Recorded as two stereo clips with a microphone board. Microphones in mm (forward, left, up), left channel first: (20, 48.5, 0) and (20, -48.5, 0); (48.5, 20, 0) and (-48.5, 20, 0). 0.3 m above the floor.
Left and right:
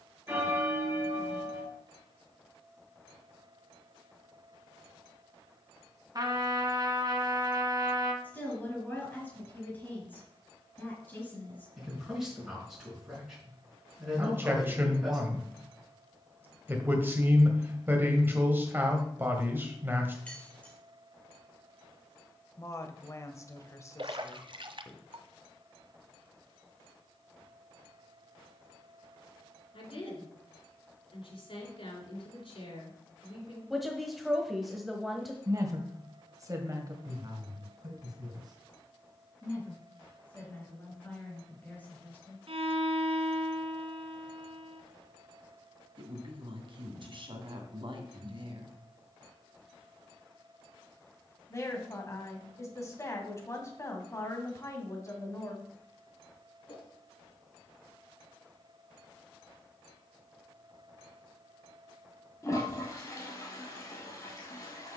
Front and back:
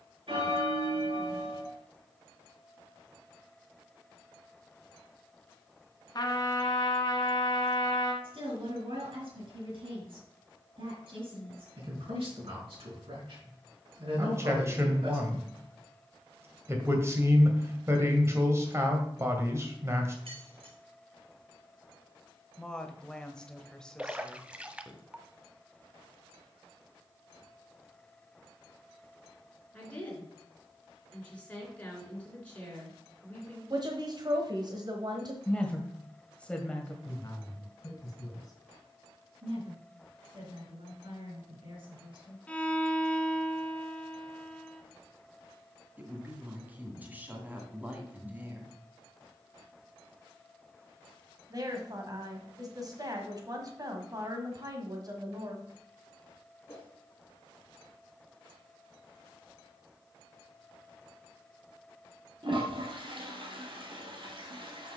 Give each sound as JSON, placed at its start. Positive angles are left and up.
{"t": 0.3, "sound": "a bell", "azimuth_deg": -160, "distance_m": 4.0}
{"t": 6.2, "sound": "a trumpet", "azimuth_deg": -45, "distance_m": 1.2}
{"t": 8.2, "sound": "a woman speaking", "azimuth_deg": 160, "distance_m": 4.5}
{"t": 11.8, "sound": "a man speaking", "azimuth_deg": -175, "distance_m": 3.5}
{"t": 14.2, "sound": "a man speaking", "azimuth_deg": -140, "distance_m": 1.8}
{"t": 20.2, "sound": "keys jangling", "azimuth_deg": 165, "distance_m": 4.0}
{"t": 22.6, "sound": "a woman speaking", "azimuth_deg": 75, "distance_m": 1.1}
{"t": 24.0, "sound": "a splash", "azimuth_deg": -105, "distance_m": 0.7}
{"t": 29.7, "sound": "a woman speaking", "azimuth_deg": 75, "distance_m": 3.5}
{"t": 33.7, "sound": "a woman speaking", "azimuth_deg": 180, "distance_m": 1.2}
{"t": 35.5, "sound": "a woman speaking", "azimuth_deg": -70, "distance_m": 1.7}
{"t": 37.0, "sound": "a man speaking", "azimuth_deg": -50, "distance_m": 3.0}
{"t": 39.4, "sound": "a woman speaking", "azimuth_deg": 160, "distance_m": 4.5}
{"t": 42.5, "sound": "a violin", "azimuth_deg": -75, "distance_m": 0.8}
{"t": 46.0, "sound": "a woman speaking", "azimuth_deg": -110, "distance_m": 2.0}
{"t": 51.5, "sound": "a woman speaking", "azimuth_deg": 140, "distance_m": 2.0}
{"t": 56.7, "sound": "a whoosh", "azimuth_deg": 65, "distance_m": 2.5}
{"t": 62.4, "sound": "a toilet flushing", "azimuth_deg": 145, "distance_m": 2.5}